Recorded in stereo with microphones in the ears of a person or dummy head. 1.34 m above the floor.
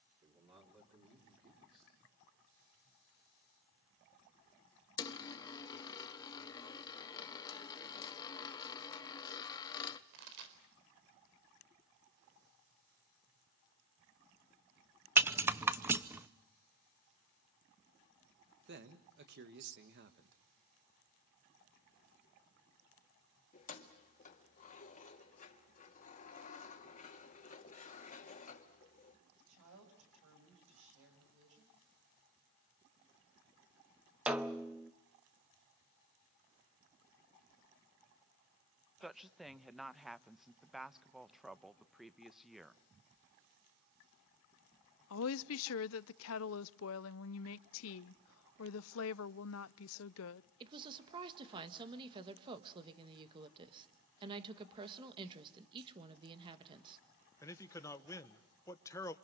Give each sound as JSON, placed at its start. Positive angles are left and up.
{"t": 0.2, "sound": "a man speaking", "side_deg": -30, "distance_m": 3.0}
{"t": 5.0, "sound": "a dropped coin", "side_deg": 20, "distance_m": 0.9}
{"t": 10.1, "sound": "a pop", "side_deg": -65, "distance_m": 4.0}
{"t": 15.2, "sound": "a rattle", "side_deg": -15, "distance_m": 0.7}
{"t": 18.7, "sound": "a man speaking", "side_deg": -60, "distance_m": 1.5}
{"t": 23.5, "sound": "keys jangling", "side_deg": 40, "distance_m": 1.8}
{"t": 29.4, "sound": "a woman speaking", "side_deg": -75, "distance_m": 7.0}
{"t": 34.3, "sound": "a snare drum", "side_deg": -5, "distance_m": 0.8}
{"t": 39.0, "sound": "a woman speaking", "side_deg": 0, "distance_m": 0.8}
{"t": 45.1, "sound": "a woman speaking", "side_deg": 80, "distance_m": 0.5}
{"t": 50.6, "sound": "a woman speaking", "side_deg": -30, "distance_m": 1.6}
{"t": 57.4, "sound": "a man speaking", "side_deg": 15, "distance_m": 1.3}